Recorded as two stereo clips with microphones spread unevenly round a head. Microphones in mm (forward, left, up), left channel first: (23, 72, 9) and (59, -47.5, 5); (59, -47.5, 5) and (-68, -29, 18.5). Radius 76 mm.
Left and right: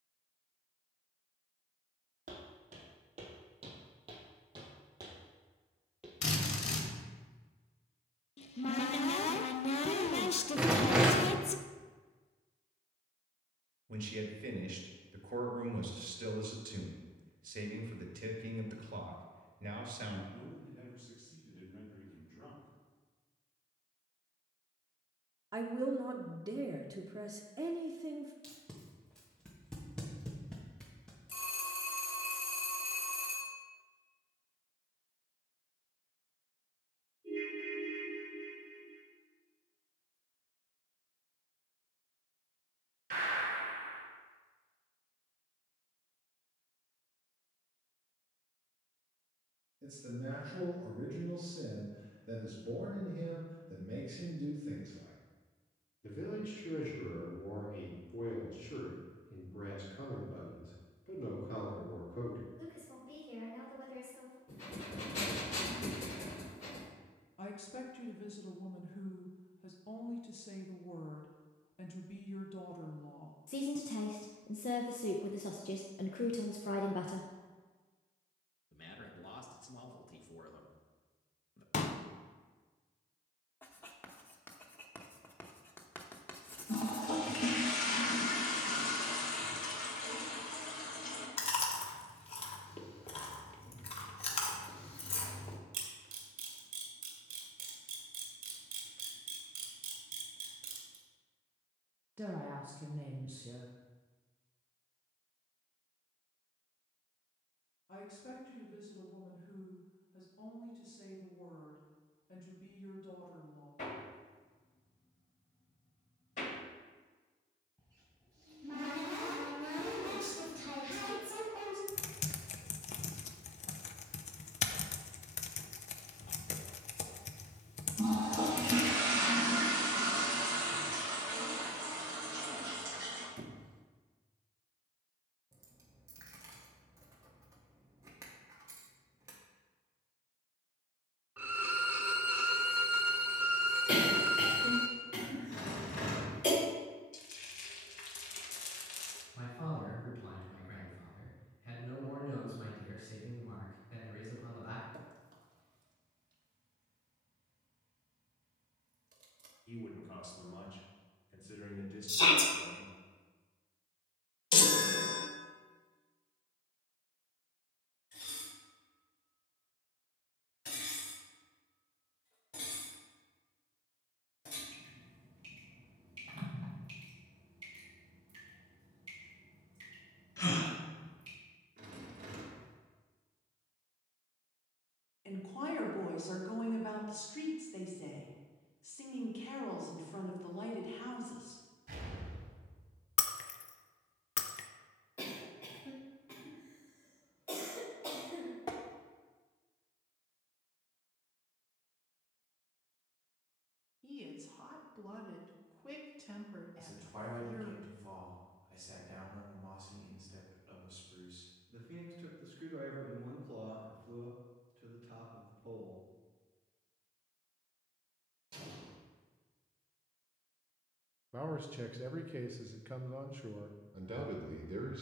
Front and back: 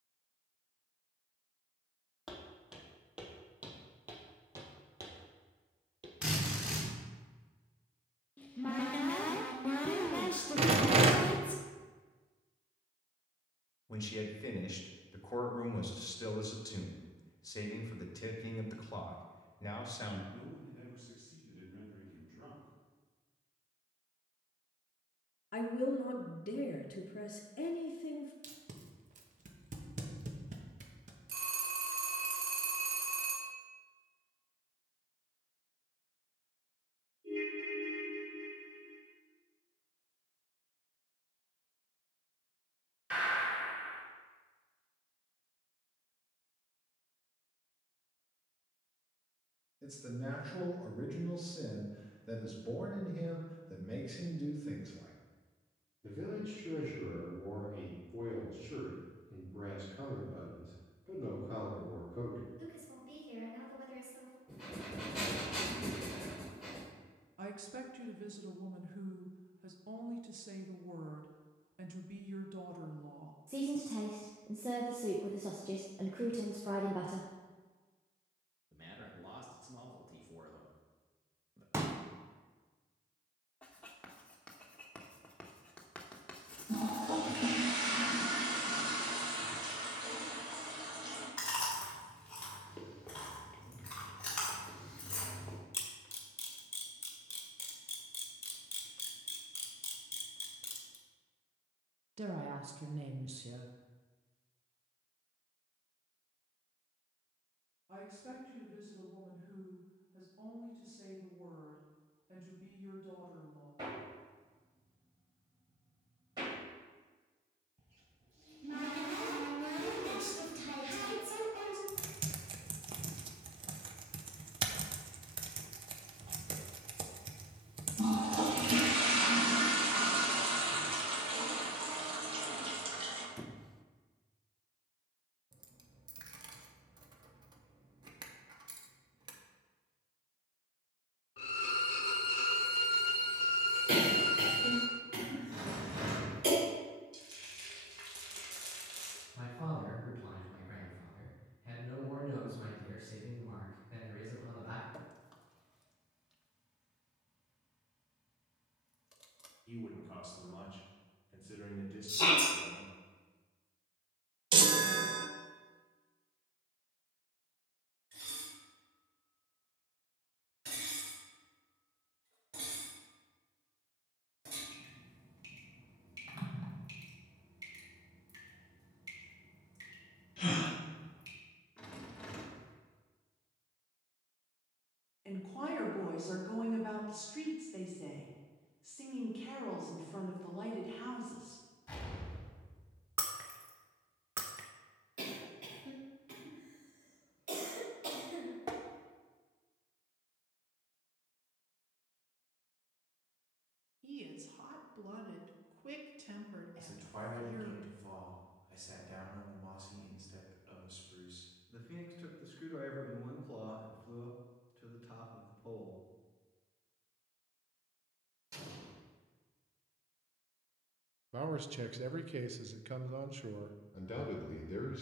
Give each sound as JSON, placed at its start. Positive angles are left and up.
{"t": 2.3, "sound": "footsteps", "azimuth_deg": -105, "distance_m": 3.0}
{"t": 6.2, "sound": "a drill", "azimuth_deg": 90, "distance_m": 1.5}
{"t": 8.4, "sound": "a cupboard door", "azimuth_deg": 70, "distance_m": 0.5}
{"t": 10.6, "sound": "a rattle", "azimuth_deg": -155, "distance_m": 0.8}
{"t": 13.9, "sound": "a man speaking", "azimuth_deg": -70, "distance_m": 1.4}
{"t": 20.3, "sound": "a man speaking", "azimuth_deg": 165, "distance_m": 4.0}
{"t": 25.5, "sound": "a woman speaking", "azimuth_deg": -15, "distance_m": 0.7}
{"t": 28.4, "sound": "tape being pulled", "azimuth_deg": -170, "distance_m": 1.1}
{"t": 31.3, "sound": "a phone ringing", "azimuth_deg": 165, "distance_m": 1.6}
{"t": 37.2, "sound": "a ringtone", "azimuth_deg": -145, "distance_m": 3.5}
{"t": 43.1, "sound": "a gunshot", "azimuth_deg": -110, "distance_m": 2.5}
{"t": 49.8, "sound": "a man speaking", "azimuth_deg": -105, "distance_m": 1.9}
{"t": 56.0, "sound": "a man speaking", "azimuth_deg": 100, "distance_m": 3.0}
{"t": 62.6, "sound": "a woman speaking", "azimuth_deg": 170, "distance_m": 3.5}
{"t": 64.5, "sound": "breathing", "azimuth_deg": 85, "distance_m": 3.0}
{"t": 67.4, "sound": "a woman speaking", "azimuth_deg": 150, "distance_m": 0.7}
{"t": 73.5, "sound": "a woman speaking", "azimuth_deg": 95, "distance_m": 0.7}
{"t": 78.7, "sound": "a man speaking", "azimuth_deg": 100, "distance_m": 1.1}
{"t": 81.7, "sound": "a pop", "azimuth_deg": 95, "distance_m": 0.6}
{"t": 83.6, "sound": "writing", "azimuth_deg": 75, "distance_m": 0.8}
{"t": 86.7, "sound": "a toilet flushing", "azimuth_deg": 105, "distance_m": 1.7}
{"t": 91.4, "sound": "chewing", "azimuth_deg": 70, "distance_m": 1.5}
{"t": 95.7, "sound": "a camera shutter", "azimuth_deg": -80, "distance_m": 1.9}
{"t": 102.2, "sound": "a woman speaking", "azimuth_deg": -150, "distance_m": 0.7}
{"t": 107.9, "sound": "a woman speaking", "azimuth_deg": 120, "distance_m": 1.8}
{"t": 113.8, "sound": "hammering", "azimuth_deg": 115, "distance_m": 1.8}
{"t": 117.8, "sound": "a cupboard door", "azimuth_deg": -175, "distance_m": 2.5}
{"t": 121.9, "sound": "typing on a keyboard", "azimuth_deg": 120, "distance_m": 0.6}
{"t": 128.0, "sound": "a toilet flushing", "azimuth_deg": -145, "distance_m": 1.7}
{"t": 133.4, "sound": "a squeak", "azimuth_deg": -100, "distance_m": 0.6}
{"t": 135.5, "sound": "a dropped coin", "azimuth_deg": -145, "distance_m": 1.0}
{"t": 141.4, "sound": "a violin", "azimuth_deg": -5, "distance_m": 1.0}
{"t": 143.9, "sound": "a cough", "azimuth_deg": 150, "distance_m": 3.5}
{"t": 145.5, "sound": "a rattle", "azimuth_deg": 110, "distance_m": 3.0}
{"t": 147.1, "sound": "frying", "azimuth_deg": 110, "distance_m": 1.2}
{"t": 149.3, "sound": "a man speaking", "azimuth_deg": 100, "distance_m": 3.5}
{"t": 154.9, "sound": "dripping", "azimuth_deg": -105, "distance_m": 1.2}
{"t": 159.7, "sound": "a man speaking", "azimuth_deg": 95, "distance_m": 3.0}
{"t": 162.1, "sound": "a shout", "azimuth_deg": 65, "distance_m": 2.5}
{"t": 164.5, "sound": "a chime", "azimuth_deg": 135, "distance_m": 0.7}
{"t": 168.1, "sound": "dishes clattering", "azimuth_deg": 150, "distance_m": 3.0}
{"t": 174.7, "sound": "dripping", "azimuth_deg": -135, "distance_m": 3.0}
{"t": 180.4, "sound": "a gasp", "azimuth_deg": 50, "distance_m": 2.0}
{"t": 181.8, "sound": "a rattle", "azimuth_deg": -90, "distance_m": 1.8}
{"t": 185.2, "sound": "a woman speaking", "azimuth_deg": 80, "distance_m": 2.5}
{"t": 191.9, "sound": "an explosion", "azimuth_deg": -85, "distance_m": 3.0}
{"t": 193.2, "sound": "breaking glass", "azimuth_deg": 105, "distance_m": 0.6}
{"t": 195.2, "sound": "a cough", "azimuth_deg": 180, "distance_m": 3.5}
{"t": 198.7, "sound": "tapping", "azimuth_deg": 140, "distance_m": 0.9}
{"t": 204.0, "sound": "a woman speaking", "azimuth_deg": -165, "distance_m": 1.4}
{"t": 206.8, "sound": "a man speaking", "azimuth_deg": -140, "distance_m": 3.5}
{"t": 211.7, "sound": "a man speaking", "azimuth_deg": -115, "distance_m": 2.0}
{"t": 218.5, "sound": "an explosion", "azimuth_deg": -130, "distance_m": 1.7}
{"t": 221.3, "sound": "a man speaking", "azimuth_deg": -155, "distance_m": 0.6}
{"t": 223.9, "sound": "a man speaking", "azimuth_deg": -50, "distance_m": 1.1}